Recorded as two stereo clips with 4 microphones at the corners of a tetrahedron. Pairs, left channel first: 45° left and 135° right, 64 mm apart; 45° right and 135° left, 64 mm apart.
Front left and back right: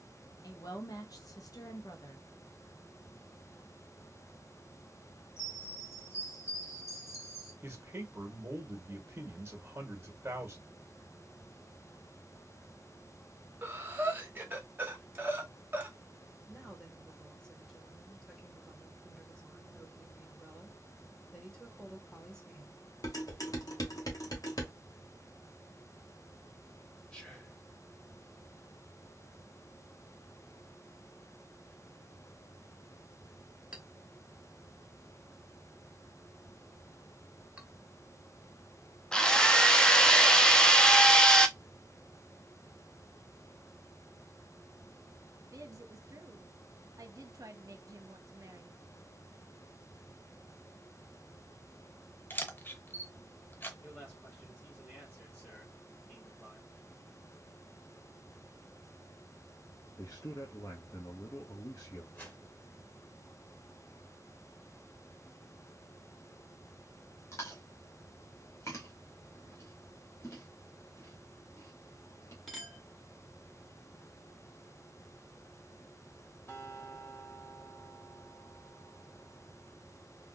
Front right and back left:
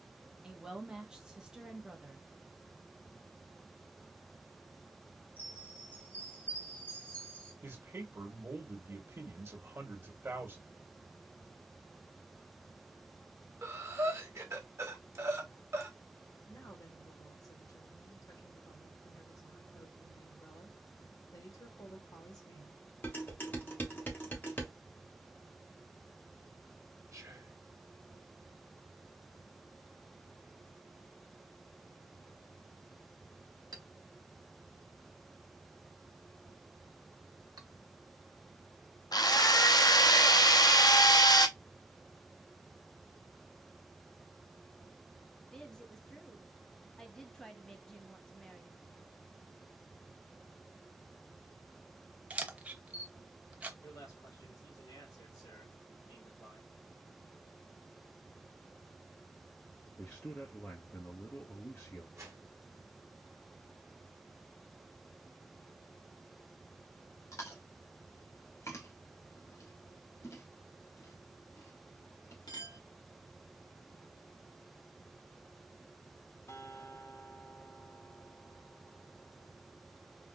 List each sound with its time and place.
0.4 s a woman speaking: 60° left, 0.7 m
5.4 s a chime: 10° left, 1.2 m
7.6 s a man speaking: 165° left, 1.2 m
13.6 s breathing: 170° left, 0.9 m
16.5 s a woman speaking: 35° right, 1.4 m
23.0 s dishes clattering: 15° left, 1.2 m
27.1 s whispering: 120° left, 1.0 m
33.7 s a clink: 150° left, 0.9 m
39.1 s a drill: 30° right, 0.5 m
45.5 s a woman speaking: 125° right, 0.8 m
52.3 s a camera shutter: 80° left, 0.6 m
53.8 s a man speaking: 25° right, 1.6 m
60.0 s a man speaking: 10° left, 0.8 m
62.1 s a whoosh: 105° left, 1.5 m
67.3 s chewing: straight ahead, 1.1 m
72.5 s a clink: 40° right, 1.1 m
76.5 s a guitar: 5° right, 2.5 m